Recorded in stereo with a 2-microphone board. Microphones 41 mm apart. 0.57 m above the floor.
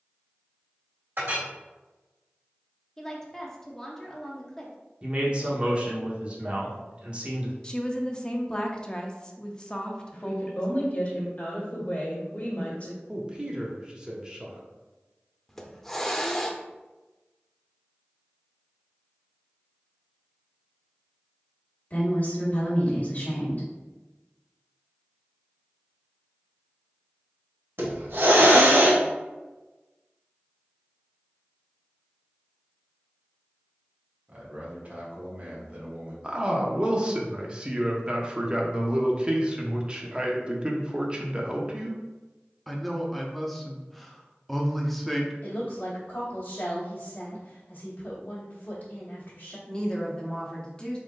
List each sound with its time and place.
1.2 s a clink: 65° right (ahead or behind), 1.9 m
3.0 s a woman speaking: 15° left (ahead or behind), 0.9 m
5.0 s a man speaking: 30° right (ahead or behind), 1.0 m
7.6 s a woman speaking: 20° left (ahead or behind), 0.6 m
10.1 s a woman speaking: 40° left (ahead or behind), 1.7 m
13.1 s a man speaking: 25° right (ahead or behind), 0.9 m
15.5 s a hiss: 10° left (ahead or behind), 0.5 m
21.9 s a woman speaking: 45° left (ahead or behind), 1.7 m
27.8 s a hiss: 80° right, 1.2 m
34.3 s a man speaking: 40° right (ahead or behind), 1.4 m
36.2 s a man speaking: 25° right (ahead or behind), 0.7 m
42.7 s a man speaking: centre (ahead or behind), 0.6 m
45.4 s a woman speaking: 45° left (ahead or behind), 1.5 m
49.7 s a woman speaking: 25° left (ahead or behind), 0.9 m